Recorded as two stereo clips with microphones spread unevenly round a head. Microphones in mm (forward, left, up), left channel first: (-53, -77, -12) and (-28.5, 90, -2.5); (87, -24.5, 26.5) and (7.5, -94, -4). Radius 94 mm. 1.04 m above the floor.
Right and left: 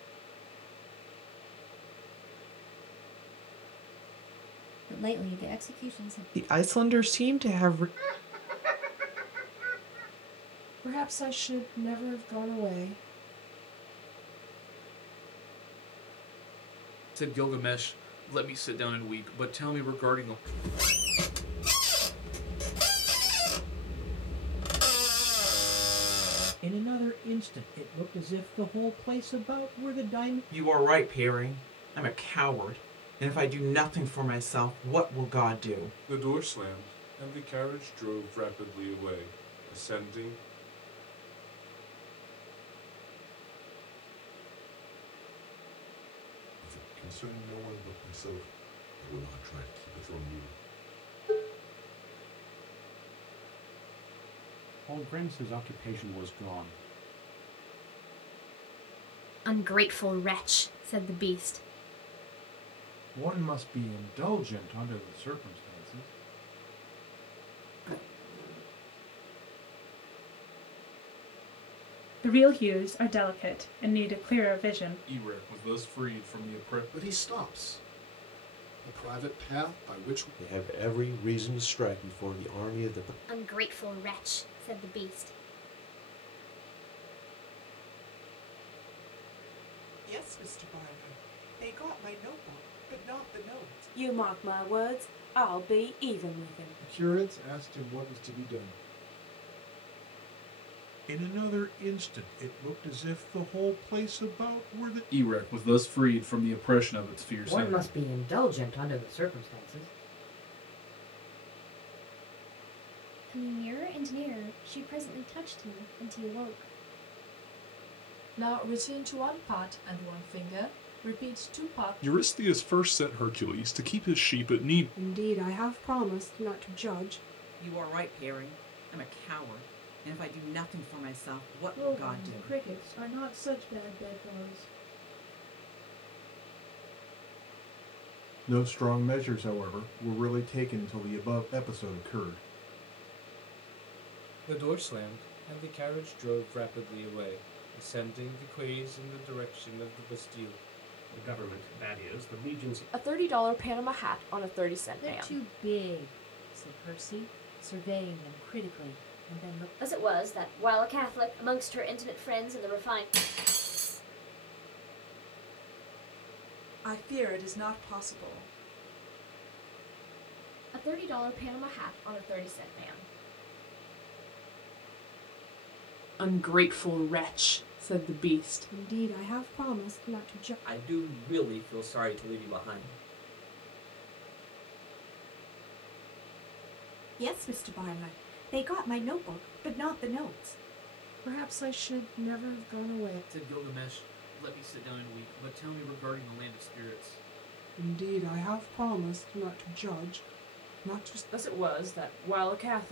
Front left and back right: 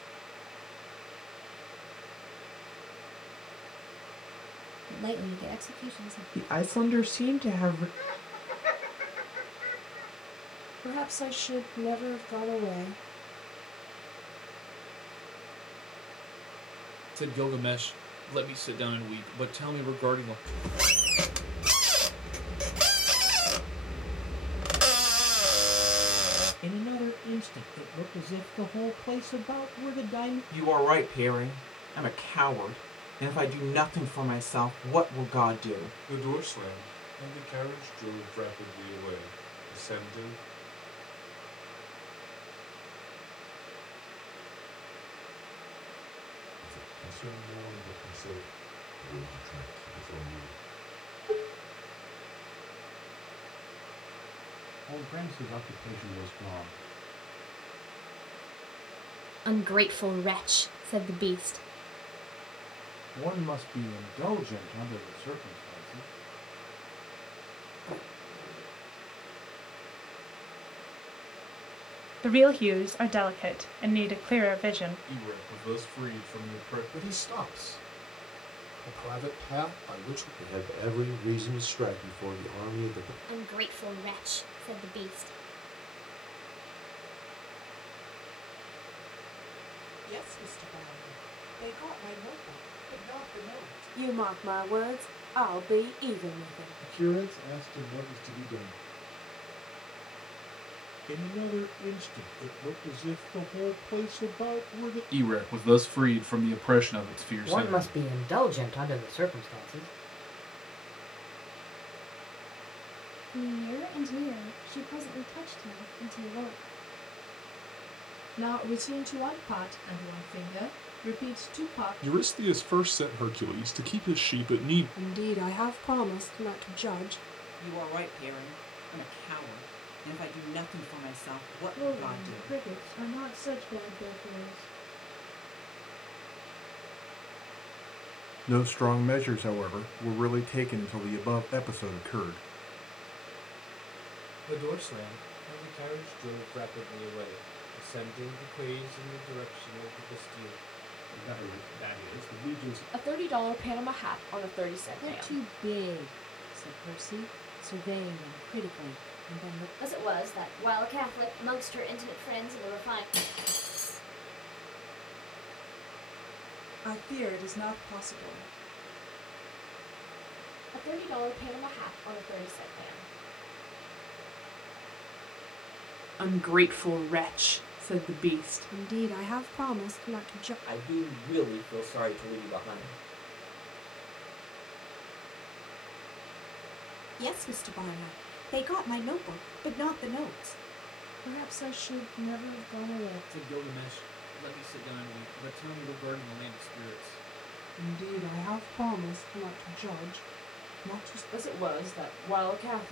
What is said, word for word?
But lately, the executions have... The Icelanders seem to have... Perhaps I should never have gone away. Said Gilgamesh, let me sit down and weep, but tell me regarding the... In another instant, it looked as if the whole place about were the diamond... You are right, Peering. I'm a coward. And if I do nothing for myself, what will God do? The door slammed, and the carriage drove rapidly away, ascending... Concerning no one but himself, I will not try to keep it from you. Old Grims's occupation was gone. Ungrateful wretch, said the beast. One must be indulgent under the circumstances. The real hues are delicate and need a clearer vision. Eric was thus freed from the oppression. But he stops. A private path by which they have every reason to strike before the army of the... Ungrateful wretch, said the beast. Yes, Mister Brown. They got my notebook, but not the notes. You mark my words, I'll be even with them. The curates asked him what was to be done. In another instant, it looked as if the whole place about were the... Erech was thus freed from the oppression of its fierce enemy. One must be indulgent under the circumstances. Coming nearer and nearer, she presently touched him, and he awoke. Now return to one part and one finger. Repeat two parts. Eurystheus first sent Hercules to keep his sheep at Neb. Indeed, I have promised not to judge. You are right, Peering. I'm a coward. And if I do nothing for myself, what will God do? Crickets are not such bad bedfellows. No strong measures, however, were really taken until the above episode occurred. The door slammed, and the carriage drove rapidly away, ascending the quays in the direction of the Bastille. The government, that is, the legions... A thirty dollar Panama hat on a thirty cent They're ham. Too big, said Percy, surveying them critically. As it was, that while a Catholic, amongst her intimate friends and the refined... I fear it is not possible. A thirty dollar Panama hat on a thirty cent ham. Ungrateful wretch, said the beast. Indeed, I have promised not to judge. I do really feel sorry to leave you behind. Yes, Mister Barnard. They got my notebook, but not the notes. Perhaps I should never have gone away. Said Gilgamesh, let me sit down and weep, but tell me regarding the land of spirits. Indeed, I have promised not to judge, not just as it was that while a Catholic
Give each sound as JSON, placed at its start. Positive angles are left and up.
{"t": 4.9, "sound": "a woman speaking", "azimuth_deg": -135, "distance_m": 1.1}
{"t": 6.3, "sound": "a woman speaking", "azimuth_deg": 130, "distance_m": 0.5}
{"t": 8.0, "sound": "laughter", "azimuth_deg": 30, "distance_m": 0.6}
{"t": 10.8, "sound": "a woman speaking", "azimuth_deg": 30, "distance_m": 1.1}
{"t": 17.2, "sound": "a man speaking", "azimuth_deg": -120, "distance_m": 0.6}
{"t": 20.4, "sound": "a squeak", "azimuth_deg": -45, "distance_m": 0.6}
{"t": 26.6, "sound": "a man speaking", "azimuth_deg": 50, "distance_m": 0.5}
{"t": 30.5, "sound": "a woman speaking", "azimuth_deg": 60, "distance_m": 1.2}
{"t": 36.1, "sound": "a man speaking", "azimuth_deg": 75, "distance_m": 1.5}
{"t": 46.6, "sound": "a man speaking", "azimuth_deg": 85, "distance_m": 1.7}
{"t": 51.3, "sound": "dishes clattering", "azimuth_deg": 110, "distance_m": 1.8}
{"t": 54.9, "sound": "a man speaking", "azimuth_deg": 130, "distance_m": 1.2}
{"t": 59.5, "sound": "a woman speaking", "azimuth_deg": -105, "distance_m": 0.7}
{"t": 63.1, "sound": "a man speaking", "azimuth_deg": 85, "distance_m": 0.8}
{"t": 67.9, "sound": "a sliding door", "azimuth_deg": 95, "distance_m": 1.6}
{"t": 72.2, "sound": "a woman speaking", "azimuth_deg": -70, "distance_m": 0.8}
{"t": 75.1, "sound": "a man speaking", "azimuth_deg": 110, "distance_m": 1.5}
{"t": 76.9, "sound": "a man speaking", "azimuth_deg": 90, "distance_m": 1.8}
{"t": 80.4, "sound": "a man speaking", "azimuth_deg": -150, "distance_m": 0.7}
{"t": 83.3, "sound": "a woman speaking", "azimuth_deg": -125, "distance_m": 0.7}
{"t": 90.1, "sound": "a woman speaking", "azimuth_deg": 110, "distance_m": 1.7}
{"t": 94.0, "sound": "a woman speaking", "azimuth_deg": -135, "distance_m": 0.7}
{"t": 96.8, "sound": "a man speaking", "azimuth_deg": 95, "distance_m": 1.4}
{"t": 101.1, "sound": "a man speaking", "azimuth_deg": 100, "distance_m": 0.7}
{"t": 105.1, "sound": "a man speaking", "azimuth_deg": -80, "distance_m": 0.9}
{"t": 107.5, "sound": "a man speaking", "azimuth_deg": -50, "distance_m": 0.8}
{"t": 113.3, "sound": "a woman speaking", "azimuth_deg": 110, "distance_m": 0.9}
{"t": 118.4, "sound": "a woman speaking", "azimuth_deg": 70, "distance_m": 1.9}
{"t": 122.0, "sound": "a man speaking", "azimuth_deg": -135, "distance_m": 0.5}
{"t": 125.0, "sound": "a woman speaking", "azimuth_deg": -10, "distance_m": 0.7}
{"t": 127.6, "sound": "a woman speaking", "azimuth_deg": 50, "distance_m": 0.6}
{"t": 131.8, "sound": "a woman speaking", "azimuth_deg": 75, "distance_m": 1.4}
{"t": 138.5, "sound": "a man speaking", "azimuth_deg": -40, "distance_m": 0.5}
{"t": 144.5, "sound": "a man speaking", "azimuth_deg": 130, "distance_m": 1.1}
{"t": 151.1, "sound": "a man speaking", "azimuth_deg": 100, "distance_m": 1.0}
{"t": 152.9, "sound": "a woman speaking", "azimuth_deg": 155, "distance_m": 0.7}
{"t": 155.0, "sound": "a woman speaking", "azimuth_deg": -100, "distance_m": 0.7}
{"t": 159.8, "sound": "a woman speaking", "azimuth_deg": 80, "distance_m": 1.5}
{"t": 163.1, "sound": "cutlery clinking", "azimuth_deg": 65, "distance_m": 0.6}
{"t": 166.8, "sound": "a woman speaking", "azimuth_deg": 70, "distance_m": 1.5}
{"t": 170.7, "sound": "a woman speaking", "azimuth_deg": 80, "distance_m": 1.2}
{"t": 176.2, "sound": "a woman speaking", "azimuth_deg": -130, "distance_m": 0.7}
{"t": 178.7, "sound": "a woman speaking", "azimuth_deg": -75, "distance_m": 0.5}
{"t": 180.7, "sound": "a man speaking", "azimuth_deg": 75, "distance_m": 1.8}
{"t": 187.2, "sound": "a woman speaking", "azimuth_deg": 5, "distance_m": 0.8}
{"t": 191.2, "sound": "a woman speaking", "azimuth_deg": 60, "distance_m": 0.6}
{"t": 193.3, "sound": "a man speaking", "azimuth_deg": 60, "distance_m": 1.5}
{"t": 197.8, "sound": "a woman speaking", "azimuth_deg": 125, "distance_m": 0.9}
{"t": 201.3, "sound": "a woman speaking", "azimuth_deg": 105, "distance_m": 1.1}